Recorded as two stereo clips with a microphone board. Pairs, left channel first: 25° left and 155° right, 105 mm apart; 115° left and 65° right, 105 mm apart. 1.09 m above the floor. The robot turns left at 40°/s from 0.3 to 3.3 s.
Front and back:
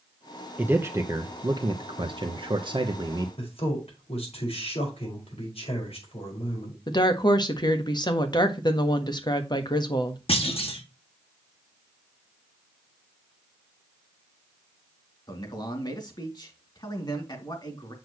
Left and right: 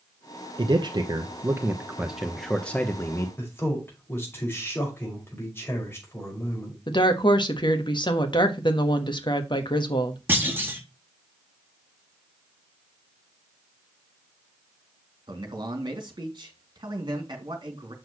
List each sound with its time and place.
0.6 s a man speaking: 90° right, 0.9 m; by 3.3 s 165° left, 0.9 m
3.4 s a man speaking: 45° left, 5 m
6.9 s a woman speaking: 70° left, 1.3 m
10.3 s a clunk: straight ahead, 2.5 m
15.3 s a man speaking: 20° right, 2.5 m